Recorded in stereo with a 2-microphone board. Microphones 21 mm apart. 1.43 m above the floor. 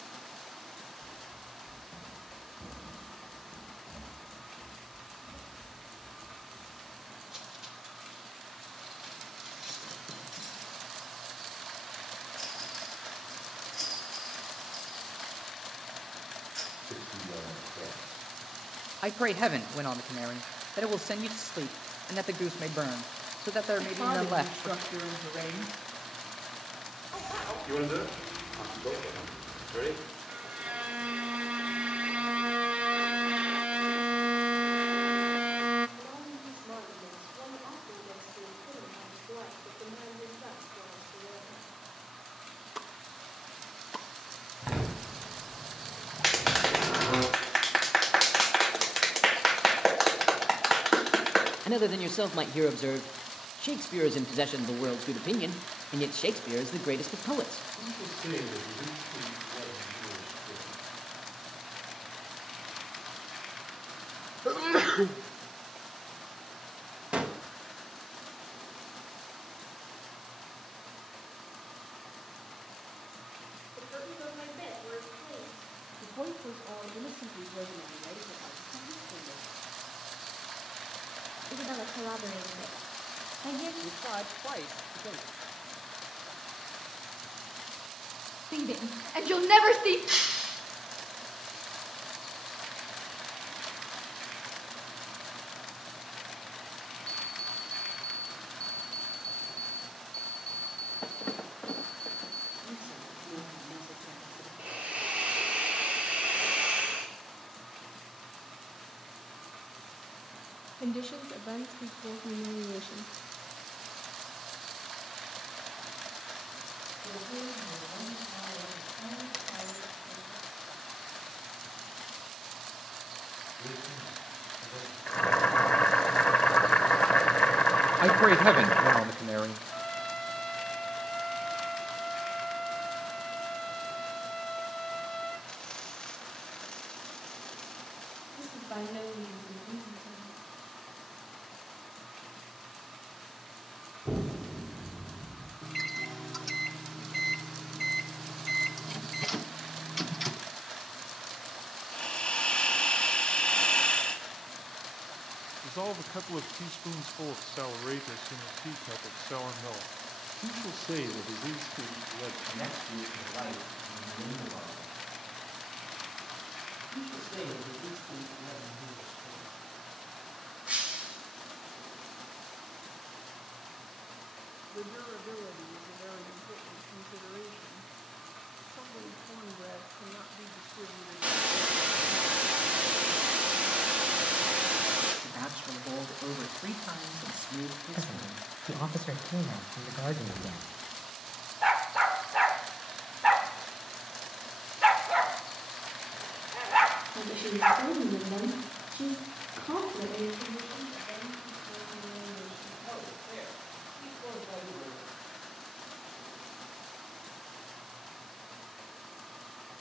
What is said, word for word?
I pray heaven, went on the canary, that it will send you to sleep, and that the goose may burn, so that there may be none left. Structure and terrain. You want to do it? Go for it. Ready? Along these monuments, one often gets the epitome of his life with the man who thus lies below. Another than yourself might here observe, Shakespeare is in possession of the world's good opinion, and yet Shakespeare is the greatest of poets. Who shall say that Lucian wasn't your strength? The curtains of my bed were aflame. The poet was all innocently joking anyway, but I was understated. Isabella corroborated it. My dear, you tried twice to kill me. Leaving, and you'll never see. You servants know how necessary is it. Conditions of unspeakable humiliation. To appear before one who follows his own power is a... Listen, what? I pray heaven, went on the canary. This was by no means an easy task. Dissolve a couple of teaspoons full of saleratus in a teacup of sour milk. Who shall say that his instinct led to... And that's good for life in the end of our life. Who shall say that his instinct led him here astray? The durability is a very important consideration. Crumbly cornbread cannot be distributed. The bachelor rolled over three times and smoothed his... Presently, the officer came out from the garden again. Not that she is certain of them. She is confidently conditions of unspeakable humiliation. Oh, there. Leave forth legible words.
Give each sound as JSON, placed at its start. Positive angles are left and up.
{"t": 1.0, "sound": "running footsteps", "side_deg": -40, "distance_m": 3.0}
{"t": 7.3, "sound": "cutlery clinking", "side_deg": -15, "distance_m": 3.0}
{"t": 12.4, "sound": "a rattle", "side_deg": -5, "distance_m": 3.5}
{"t": 16.8, "sound": "a man speaking", "side_deg": -60, "distance_m": 5.5}
{"t": 19.0, "sound": "a man speaking", "side_deg": -20, "distance_m": 0.8}
{"t": 23.8, "sound": "a woman speaking", "side_deg": -50, "distance_m": 1.5}
{"t": 27.1, "sound": "a bicycle bell", "side_deg": 10, "distance_m": 3.5}
{"t": 30.3, "sound": "a violin", "side_deg": -60, "distance_m": 0.6}
{"t": 36.0, "sound": "a woman speaking", "side_deg": -75, "distance_m": 5.5}
{"t": 42.8, "sound": "a pop", "side_deg": -5, "distance_m": 1.0}
{"t": 44.6, "sound": "a door slam", "side_deg": -40, "distance_m": 6.5}
{"t": 46.2, "sound": "a clap", "side_deg": -5, "distance_m": 1.4}
{"t": 51.6, "sound": "a man speaking", "side_deg": 50, "distance_m": 1.0}
{"t": 57.8, "sound": "a man speaking", "side_deg": -25, "distance_m": 7.0}
{"t": 64.5, "sound": "a sneeze", "side_deg": -25, "distance_m": 1.2}
{"t": 67.1, "sound": "a gunshot", "side_deg": -55, "distance_m": 1.5}
{"t": 73.8, "sound": "a woman speaking", "side_deg": 5, "distance_m": 4.5}
{"t": 76.0, "sound": "a woman speaking", "side_deg": -70, "distance_m": 2.5}
{"t": 81.5, "sound": "a woman speaking", "side_deg": -80, "distance_m": 1.8}
{"t": 83.8, "sound": "a man speaking", "side_deg": 20, "distance_m": 0.9}
{"t": 88.5, "sound": "a shout", "side_deg": -50, "distance_m": 1.5}
{"t": 90.1, "sound": "breaking glass", "side_deg": -20, "distance_m": 3.0}
{"t": 97.1, "sound": "an alarm clock", "side_deg": 55, "distance_m": 1.1}
{"t": 102.6, "sound": "a woman speaking", "side_deg": -70, "distance_m": 4.5}
{"t": 104.6, "sound": "a hiss", "side_deg": -85, "distance_m": 3.5}
{"t": 110.8, "sound": "a woman speaking", "side_deg": 25, "distance_m": 1.2}
{"t": 117.0, "sound": "a woman speaking", "side_deg": -20, "distance_m": 8.0}
{"t": 119.3, "sound": "a dropped coin", "side_deg": -20, "distance_m": 2.5}
{"t": 123.6, "sound": "a man speaking", "side_deg": -35, "distance_m": 7.5}
{"t": 125.1, "sound": "boiling", "side_deg": 70, "distance_m": 1.3}
{"t": 128.0, "sound": "a man speaking", "side_deg": -85, "distance_m": 1.0}
{"t": 129.7, "sound": "a trumpet", "side_deg": 25, "distance_m": 1.2}
{"t": 135.5, "sound": "frying", "side_deg": 35, "distance_m": 1.4}
{"t": 138.3, "sound": "a woman speaking", "side_deg": -20, "distance_m": 7.5}
{"t": 144.1, "sound": "an explosion", "side_deg": -45, "distance_m": 3.0}
{"t": 145.6, "sound": "a microwave", "side_deg": 5, "distance_m": 0.8}
{"t": 151.9, "sound": "a hiss", "side_deg": 55, "distance_m": 1.7}
{"t": 155.6, "sound": "a man speaking", "side_deg": 30, "distance_m": 0.7}
{"t": 160.4, "sound": "a man speaking", "side_deg": -5, "distance_m": 1.2}
{"t": 162.4, "sound": "a man speaking", "side_deg": -15, "distance_m": 8.0}
{"t": 166.9, "sound": "a man speaking", "side_deg": -5, "distance_m": 8.0}
{"t": 170.7, "sound": "breaking glass", "side_deg": -70, "distance_m": 3.5}
{"t": 174.7, "sound": "a woman speaking", "side_deg": -15, "distance_m": 1.5}
{"t": 181.2, "sound": "a hiss", "side_deg": -85, "distance_m": 3.5}
{"t": 185.2, "sound": "a woman speaking", "side_deg": -60, "distance_m": 2.0}
{"t": 187.9, "sound": "a man speaking", "side_deg": 50, "distance_m": 1.6}
{"t": 190.2, "sound": "a door slam", "side_deg": -20, "distance_m": 3.0}
{"t": 191.6, "sound": "a dog barking", "side_deg": -30, "distance_m": 2.0}
{"t": 197.2, "sound": "a woman speaking", "side_deg": -85, "distance_m": 4.0}
{"t": 200.4, "sound": "a woman speaking", "side_deg": 10, "distance_m": 9.0}
{"t": 202.8, "sound": "a man speaking", "side_deg": -15, "distance_m": 7.5}